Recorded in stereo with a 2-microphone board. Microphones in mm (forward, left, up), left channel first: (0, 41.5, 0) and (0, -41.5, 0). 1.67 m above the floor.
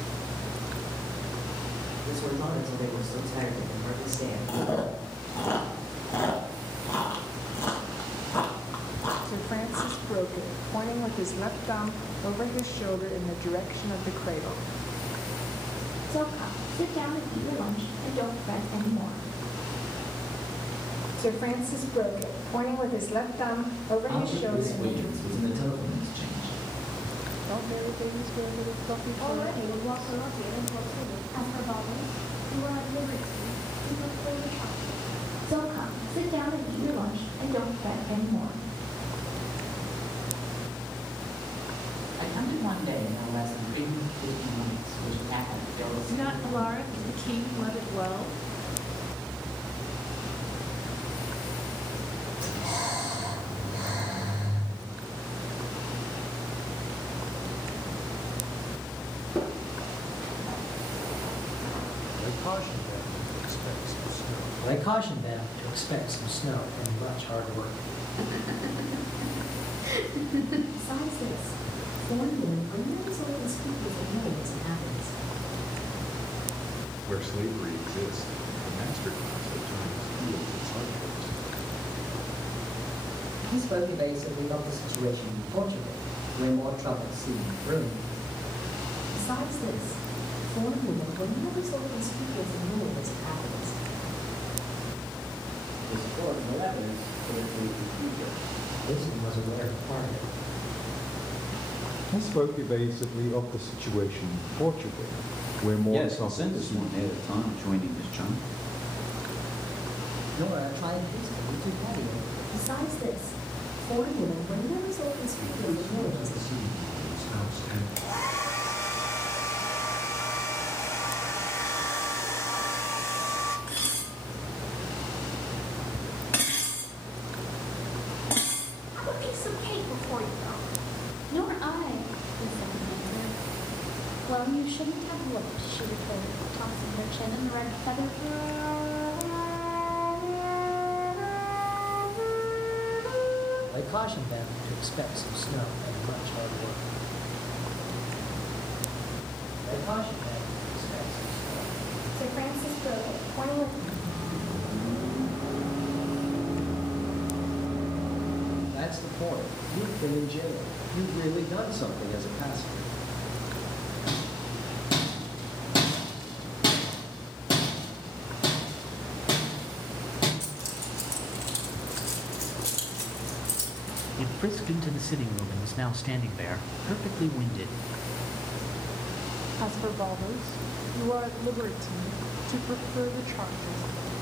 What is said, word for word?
This went on until they were so tired they could hardly stand. Sir Francis broke it, pointing with his left thumb over his shoulder in the direction of the cradle. So come, sit down and eat your lunch, and don't fret anymore. Sir Francis broke it, pointing with his left thumb over I'll his shoulder. This waitress was in the telephone exchange. Don't marry babies for a little fluffy toy. Already, we'll walk around here and talk to you. As for Bobby, you are at liberty. You can play the shop. So come, sit down and eat your lunch, and don't fret anymore. I counted one day no less than three hundred fifty minutes, which happened to Phyllis. Not Alaric, the king love it well. I cautioned them to expect some snow and much hard work. Besides this, Thornwood are not as old as people that know what's in Athens. Where slavery exists, the master class at times yields its hardships. He spoke evasively about the situation in Portugal, where more trouble seemed brewing. Besides this, Thornwood were not as old as people that know what's in Athens. The support of no evidence for the future. Jason was aware of part of it. He spoke evasively of the situation in Portugal, where more yes, I'll send this one at a time, joining this chunk. Nora tried hastily to patty it. Besides this, four women were never so conspicuous as well as the sea. Well, you shouldn't have looked, she retorted, tossing her chin and the red feather. I cautioned them to expect some snow and much hard work. I cautioned them to expect some snow. Sir Francis broke it, pointing with me. That's the point. You've been in jail. You've really done something as a pastor. He frisked into the sitting room and was now standing there, perfectly winded. As for Balbus, you are at liberty to prefer the charges.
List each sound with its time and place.
2.1 s a man speaking: 50° right (ahead or behind), 4 m
4.5 s chewing: 30° left (ahead or behind), 1.3 m
9.2 s a woman speaking: 35° left (ahead or behind), 1.0 m
16.1 s a woman speaking: 75° left (ahead or behind), 1.4 m
21.2 s a woman speaking: 80° left, 2.0 m
24.1 s a man speaking: 25° right (ahead or behind), 5 m
27.5 s a woman speaking: 65° right (ahead or behind), 0.6 m
29.2 s a woman speaking: 55° left (ahead or behind), 0.8 m
31.3 s a woman speaking: 30° left (ahead or behind), 2.5 m
35.5 s a woman speaking: 65° right (ahead or behind), 1.1 m
42.2 s a man speaking: 75° right (ahead or behind), 4.5 m
46.1 s a woman speaking: 10° left (ahead or behind), 1.2 m
52.4 s breathing: 15° right (ahead or behind), 5 m
59.4 s footsteps: 5° left (ahead or behind), 4 m; by 61.9 s 15° right (ahead or behind), 6 m
62.2 s a man speaking: 40° left (ahead or behind), 1.0 m
64.6 s a man speaking: 90° left, 1.7 m
68.2 s laughter: 40° right (ahead or behind), 1.9 m
70.7 s a woman speaking: 65° left (ahead or behind), 3.5 m
77.1 s a man speaking: 5° right (ahead or behind), 1.1 m
83.5 s a man speaking: 55° right (ahead or behind), 2.5 m
89.1 s a woman speaking: 40° left (ahead or behind), 2.5 m
95.8 s a man speaking: 75° right (ahead or behind), 1.2 m
98.9 s a man speaking: 70° left (ahead or behind), 3 m
102.1 s a man speaking: 20° left (ahead or behind), 0.6 m
105.9 s a man speaking: 10° left (ahead or behind), 0.8 m
110.4 s a man speaking: 70° right (ahead or behind), 1.3 m
112.5 s a woman speaking: 40° left (ahead or behind), 1.8 m
115.3 s a man speaking: 40° left (ahead or behind), 4 m
118.0 s a hair dryer: 35° left (ahead or behind), 0.8 m
123.7 s dishes clattering: 25° left (ahead or behind), 1.4 m
128.9 s a woman speaking: 30° left (ahead or behind), 1.9 m
131.3 s a woman speaking: 55° left (ahead or behind), 1.8 m
134.3 s a woman speaking: 70° left (ahead or behind), 1.1 m
138.2 s a flute: 15° left (ahead or behind), 1.8 m
143.7 s a man speaking: 60° left (ahead or behind), 0.8 m
149.6 s a man speaking: centre (ahead or behind), 3 m
152.2 s a woman speaking: 35° left (ahead or behind), 3 m
153.8 s a microwave: 15° right (ahead or behind), 4.5 m
158.7 s a man speaking: 70° left (ahead or behind), 1.1 m
164.1 s a rattle: 75° left (ahead or behind), 2.5 m
170.4 s keys jangling: 30° left (ahead or behind), 1.6 m
174.2 s a man speaking: 10° left (ahead or behind), 0.7 m
179.6 s a woman speaking: 40° right (ahead or behind), 0.7 m